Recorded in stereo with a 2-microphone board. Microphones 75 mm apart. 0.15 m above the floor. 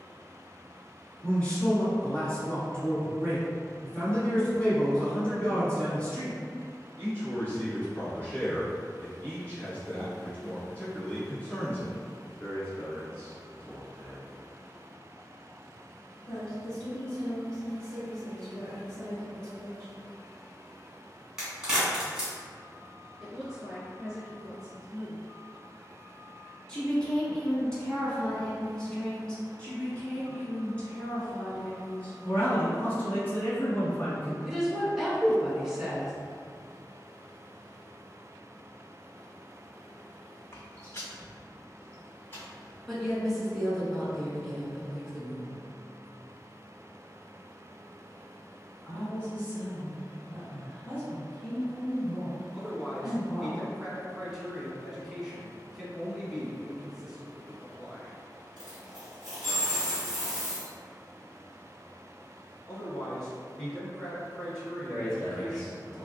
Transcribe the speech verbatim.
When we strolled up the last block toward the break, we found the nearest Quavo was a hundred yards down the street. Each will receive its proper share, and each has that which more particularly concerns him. Various veterans. But the students' homes and citizens were outside of this village. It looks like President Wilson's mood. She became even terrified in these dreams. She became even terrified in these. Morality postulates that everyone finds it. It is what everybody says. But yet Missus Beale did not dare to get up and leave the room. I was a son, but my husband came home in the morning. Otherwise, the democratic criteria of education can only be inconsistently applied. Otherwise, the democratic criteria of education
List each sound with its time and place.
1.2 s a man speaking: 15° left (ahead or behind), 1.7 m
7.0 s a man speaking: 25° left (ahead or behind), 1.7 m
12.4 s a man speaking: 30° left (ahead or behind), 1.3 m
16.3 s a woman speaking: 10° left (ahead or behind), 1.6 m
21.4 s a crack: 10° right (ahead or behind), 1.6 m
23.2 s a woman speaking: centre (ahead or behind), 1.8 m
26.7 s a woman speaking: 10° left (ahead or behind), 1.1 m
29.6 s a woman speaking: 15° left (ahead or behind), 1.7 m
32.2 s a man speaking: 25° left (ahead or behind), 1.1 m
34.4 s a woman speaking: 10° right (ahead or behind), 1.4 m
40.5 s footsteps: 35° left (ahead or behind), 0.5 m; by 42.8 s 30° left (ahead or behind), 2 m
42.9 s a woman speaking: centre (ahead or behind), 1.3 m
48.9 s a woman speaking: 20° left (ahead or behind), 1.7 m
52.5 s a man speaking: 5° right (ahead or behind), 1.0 m
58.6 s a dropped coin: 5° right (ahead or behind), 1.8 m
62.7 s a man speaking: 5° left (ahead or behind), 1.7 m
64.9 s a man speaking: 5° left (ahead or behind), 1.8 m